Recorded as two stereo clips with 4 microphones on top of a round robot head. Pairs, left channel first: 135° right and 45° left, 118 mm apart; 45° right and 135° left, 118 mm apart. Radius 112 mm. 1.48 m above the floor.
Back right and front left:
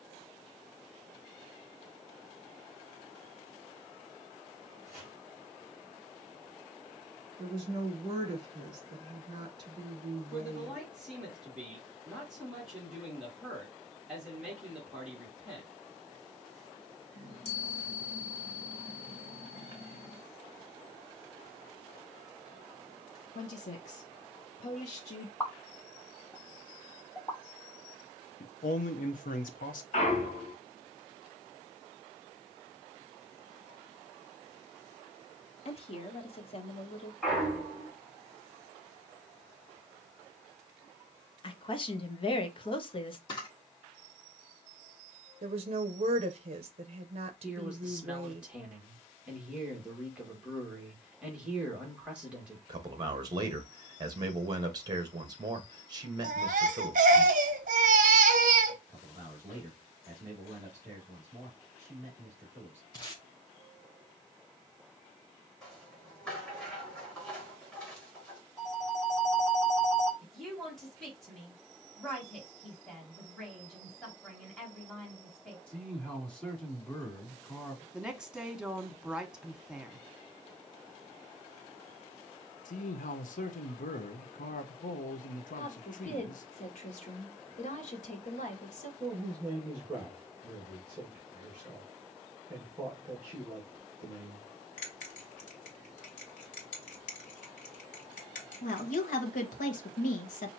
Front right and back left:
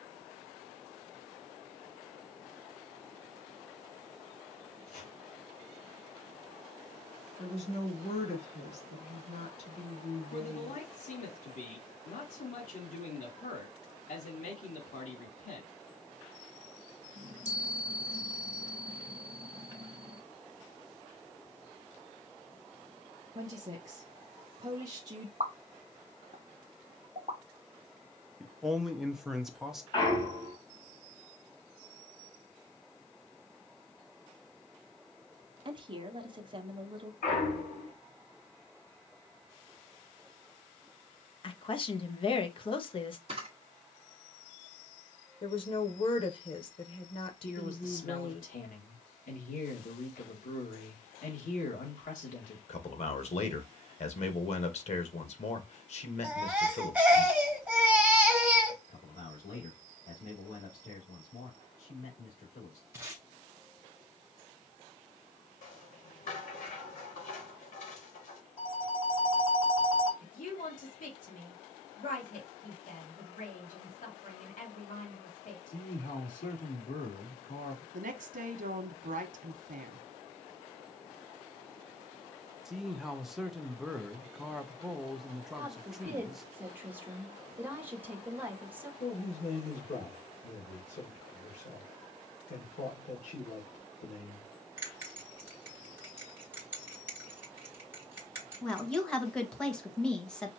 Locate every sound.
4.8 s chopping: 25° right, 2.5 m
7.4 s a woman speaking: 15° right, 3 m
10.3 s a man speaking: 40° right, 2.5 m
17.1 s a chime: 160° right, 1.8 m
23.4 s a woman speaking: 165° right, 0.6 m
25.4 s a pop: 155° left, 0.8 m
28.4 s a man speaking: 135° right, 0.6 m
29.9 s a clunk: 100° right, 1.7 m
35.6 s a woman speaking: 175° right, 1.1 m
37.2 s a clunk: 45° right, 2.5 m
41.4 s a woman speaking: 90° right, 1.0 m
43.3 s a camera shutter: 175° left, 1.1 m
45.4 s a woman speaking: 5° left, 0.8 m
47.4 s a man speaking: 35° right, 1.9 m
52.7 s a man speaking: 15° right, 1.3 m
56.2 s a baby crying: 55° left, 0.7 m
58.9 s a man speaking: 25° right, 2.5 m
62.9 s tape being pulled: 165° right, 0.6 m
65.6 s a rattle: 50° right, 2.5 m
68.6 s a phone ringing: 45° right, 2.5 m
70.2 s a woman speaking: 50° right, 3 m
75.7 s a man speaking: 50° right, 3 m
77.9 s a woman speaking: 130° left, 1.1 m
82.7 s a man speaking: 135° right, 0.7 m
85.6 s a woman speaking: 150° right, 1.5 m
89.0 s a man speaking: 30° right, 1.8 m
94.8 s a bell: 155° right, 1.5 m
98.6 s a woman speaking: 130° right, 1.1 m